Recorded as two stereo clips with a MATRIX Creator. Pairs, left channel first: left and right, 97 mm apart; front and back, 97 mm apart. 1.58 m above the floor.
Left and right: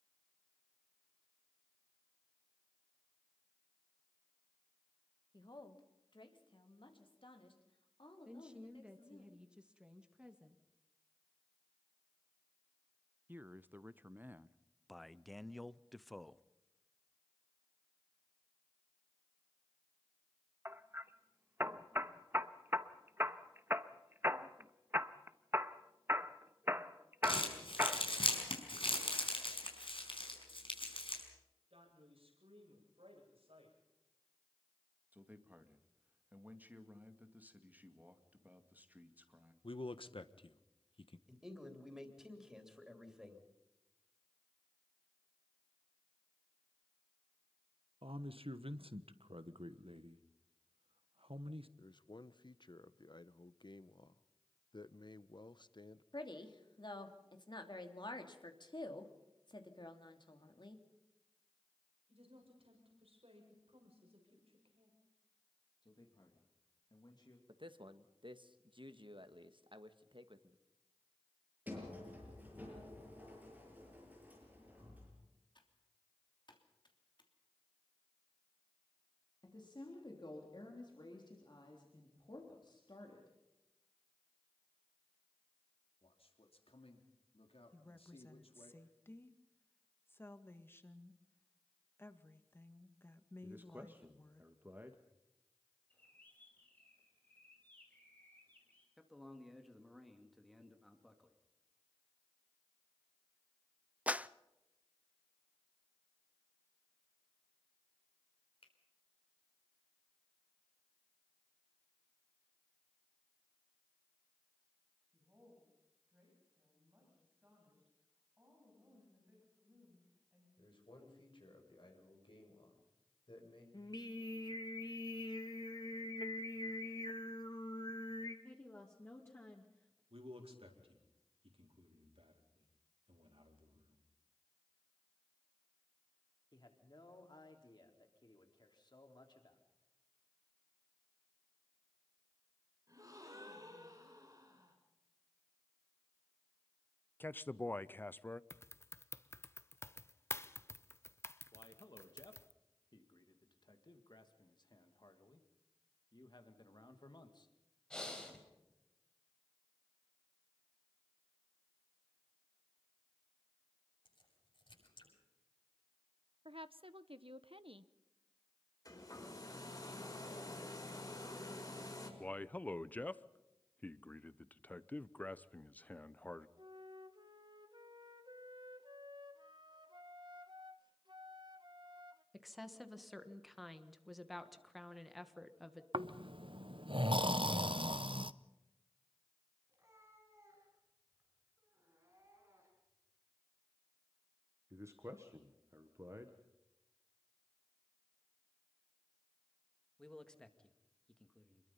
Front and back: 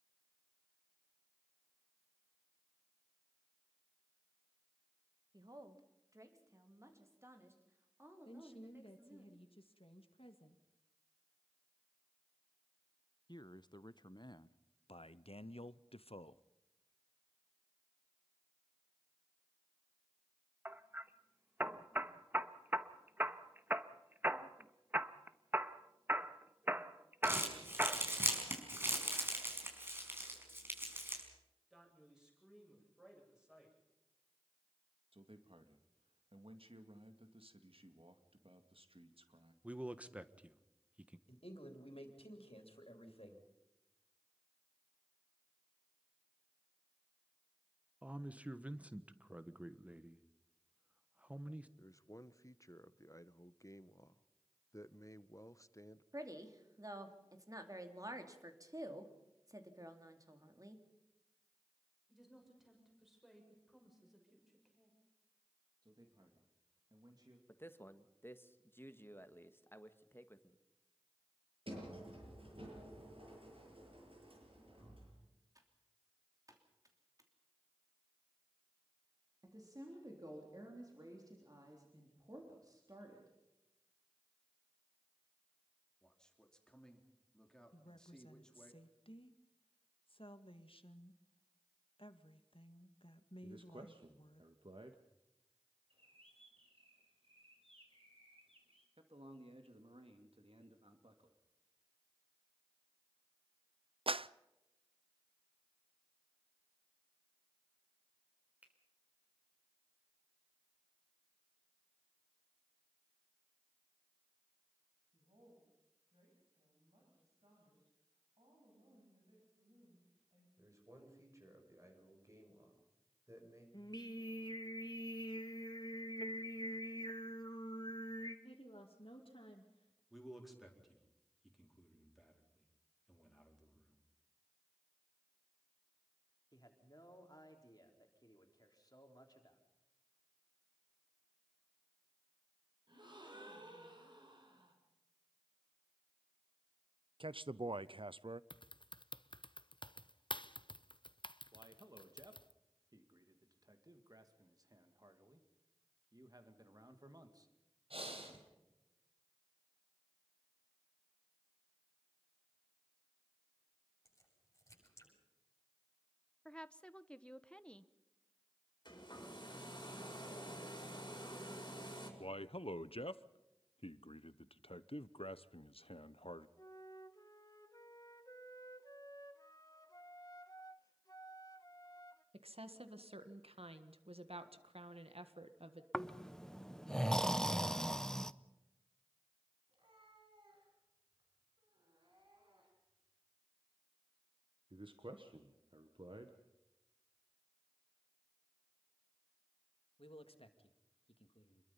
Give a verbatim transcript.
Behold, Drakestail, much astonished, all Then alone she in the knew big Betsy had saloon. each a strange present. Here is the Richer Man by Daniel Defoe. Dot nearly screamed with fright at the sight. So they parted, and when she arrived at the city, she walked about the streets crying, "We will expect you." He can... In England, we made tin cans for everything. "Ah, Monsieur Vincent," cried the great lady, "how many..." There's one feature of the Idaho game law that may well stand... Pretty, though it's not very large for two, said the girl nonchalantly. He does not attempt to persuade with promises of future care. So they parted, and when she... But this one, this juju at least, I wish to take with me. At the sound of the gold, Aramis raised his eyes, and Porthos started. Watch what's coming. Look out. He represented see which way. Safety, salvation, everything that made this life question, worth. I replied. Kept along the edge of the moraine to the end of Mount Buckley. Behold, Drakestail, much astonished, all alone in the big saloon, and he... There's one feature of the Idaho game law that may... Eddie lost no time. "We will expect you," he concluded emphatically, and went out of the room. He had no idea that Kitty would care so much about him. Catch the boy, Casper. "Why, hello, Jeff," he greeted the detective, grasping his hand heartily. "You haven't been around for months." "Perhaps they will give you a penny." "Why, hello, Jeff," he greeted the detective, grasping his hand hard. Excess of a certain kind was about to crown an effort of a... "To this question," I replied. "We will expect you," he concluded.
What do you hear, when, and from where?
5.3 s a woman speaking: 135° left, 2 m; by 9.2 s 110° left, 5.5 m
8.2 s a woman speaking: 10° right, 1.6 m
13.3 s a man speaking: 25° right, 0.8 m
14.9 s a man speaking: straight ahead, 0.7 m
20.6 s hammering: 130° right, 0.9 m
27.2 s crumpling: 115° left, 5 m
31.7 s a man speaking: 95° right, 8.5 m
35.1 s a man speaking: 160° right, 2 m
39.6 s a man speaking: 105° left, 1.1 m
41.3 s a man speaking: 5° right, 3 m
48.0 s a man speaking: 105° right, 1.2 m
51.8 s a man speaking: 55° left, 0.9 m
56.1 s a woman speaking: 125° left, 2.5 m
62.1 s a woman speaking: 90° right, 6 m
65.8 s a man speaking: 135° left, 2.5 m
67.5 s a man speaking: 65° right, 1.4 m
71.7 s a sliding door: 160° right, 7 m
75.5 s typing on a keyboard: 125° left, 3 m
79.4 s a woman speaking: 130° left, 3.5 m
86.0 s a man speaking: 85° left, 3 m
87.7 s a woman speaking: 25° left, 1.9 m
93.4 s a man speaking: 160° right, 1.4 m
95.9 s a bird: 160° left, 6 m
99.0 s a man speaking: straight behind, 1.9 m
104.1 s a clap: 165° right, 0.5 m
108.6 s a finger snap: 105° left, 4 m
115.1 s a woman speaking: 160° right, 8.5 m
120.6 s a man speaking: 120° left, 6.5 m
123.7 s singing: 45° left, 2 m
128.4 s a woman speaking: 25° left, 2.5 m
130.1 s a man speaking: 90° right, 4.5 m
136.5 s a man speaking: 50° left, 3.5 m
142.9 s a gasp: 140° right, 5 m
147.2 s a man speaking: 160° left, 0.6 m
148.5 s typing on a keyboard: 30° left, 0.7 m
151.5 s a man speaking: 130° left, 2 m
157.9 s breathing: 170° left, 4.5 m
164.1 s a crack: 60° left, 7.5 m
166.4 s a woman speaking: 80° right, 0.9 m
168.8 s a hair dryer: 40° left, 5 m
172.2 s a man speaking: 15° left, 0.8 m
176.6 s a flute: 50° right, 1.3 m
182.3 s a woman speaking: straight behind, 1.5 m
185.9 s snoring: 80° right, 0.7 m
189.7 s a cat meowing: 150° right, 6.5 m
194.7 s a man speaking: 150° right, 1.3 m
200.0 s a man speaking: 10° left, 2.0 m